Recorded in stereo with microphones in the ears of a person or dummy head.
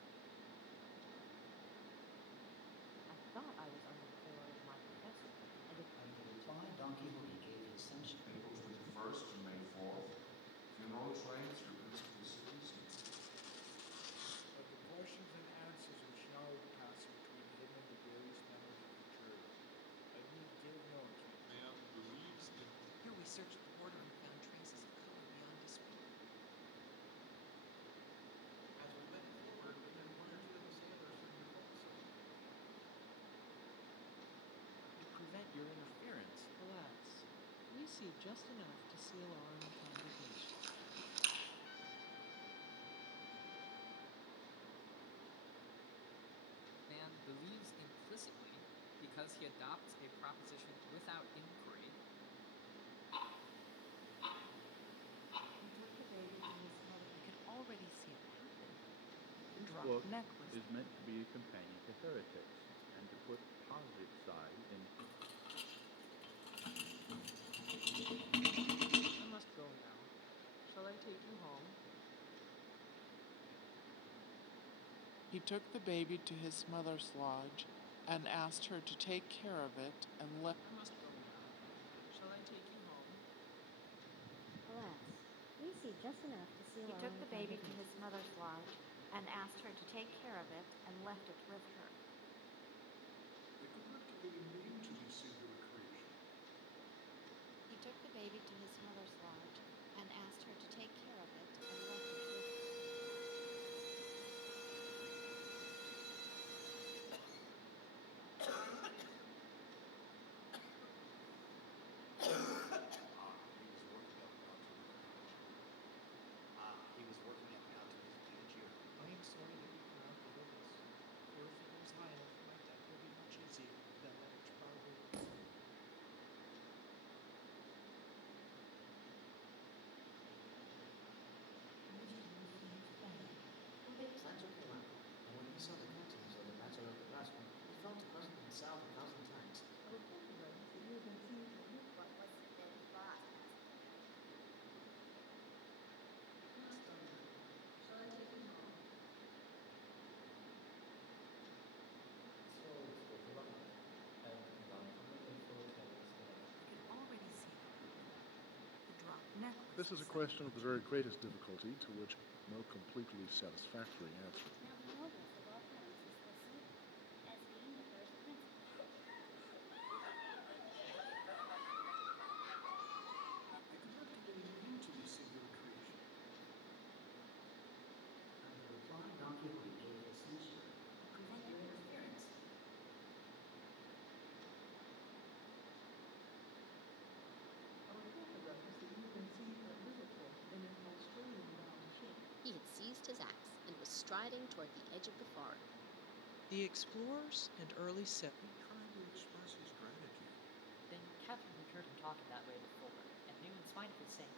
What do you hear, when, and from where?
3.1 s a woman speaking: 5° right (ahead or behind), 0.8 m
6.0 s a man speaking: 40° left (ahead or behind), 6.5 m
8.2 s a man speaking: 20° left (ahead or behind), 9 m
12.9 s tearing paper: 85° left, 3 m
14.5 s a man speaking: 45° left (ahead or behind), 2 m
21.5 s a man speaking: 70° right (ahead or behind), 2.5 m
23.0 s a woman speaking: 65° left (ahead or behind), 1.8 m
28.8 s a man speaking: 85° right, 6 m
35.0 s a man speaking: 40° left (ahead or behind), 0.8 m
36.6 s a woman speaking: 25° left (ahead or behind), 1.0 m
39.6 s chewing: 60° right (ahead or behind), 4 m
41.5 s a trumpet: 60° left (ahead or behind), 3.5 m
46.9 s a man speaking: 65° left (ahead or behind), 1.0 m
53.1 s ticking: 25° left (ahead or behind), 4 m
55.6 s a woman speaking: 60° right (ahead or behind), 2 m
57.1 s a woman speaking: 10° left (ahead or behind), 0.6 m
59.6 s a man speaking: 55° right (ahead or behind), 0.6 m
65.0 s a rattle: 30° left (ahead or behind), 2.5 m
69.2 s a woman speaking: 20° left (ahead or behind), 1.3 m
75.3 s a woman speaking: 40° left (ahead or behind), 0.5 m
80.6 s a woman speaking: 75° left (ahead or behind), 2.5 m
84.7 s a woman speaking: 10° right (ahead or behind), 0.5 m
86.9 s a woman speaking: 10° right (ahead or behind), 1.5 m
93.6 s a man speaking: 45° right (ahead or behind), 4 m
97.7 s a woman speaking: 30° right (ahead or behind), 1.1 m
101.6 s an alarm: centre (ahead or behind), 7 m
107.1 s a cough: 85° left, 3 m
113.1 s a man speaking: 40° left (ahead or behind), 5.5 m
116.5 s a man speaking: 50° right (ahead or behind), 3.5 m
119.0 s a man speaking: 45° right (ahead or behind), 1.7 m
125.1 s a thud: 40° right (ahead or behind), 1.3 m
131.9 s a woman speaking: 35° right (ahead or behind), 7.5 m
134.2 s a man speaking: 25° left (ahead or behind), 6.5 m
139.8 s a woman speaking: 25° left (ahead or behind), 3 m
141.9 s a woman speaking: 60° right (ahead or behind), 2.5 m
146.5 s a woman speaking: 70° right (ahead or behind), 9.5 m
152.4 s a man speaking: 15° left (ahead or behind), 7.5 m
156.6 s a woman speaking: 55° right (ahead or behind), 1.6 m
159.8 s a man speaking: 10° left (ahead or behind), 0.6 m
164.6 s a woman speaking: 10° right (ahead or behind), 3 m
168.6 s a giggle: 70° left (ahead or behind), 1.3 m
173.7 s a man speaking: 65° right (ahead or behind), 3.5 m
178.4 s a man speaking: 50° right (ahead or behind), 4.5 m
181.0 s a man speaking: 65° left (ahead or behind), 4 m
187.9 s a woman speaking: 20° right (ahead or behind), 3.5 m
192.4 s a woman speaking: 20° right (ahead or behind), 0.6 m
196.5 s a woman speaking: 45° left (ahead or behind), 0.5 m
198.4 s a man speaking: 65° right (ahead or behind), 2 m
200.9 s a man speaking: 10° left (ahead or behind), 2.5 m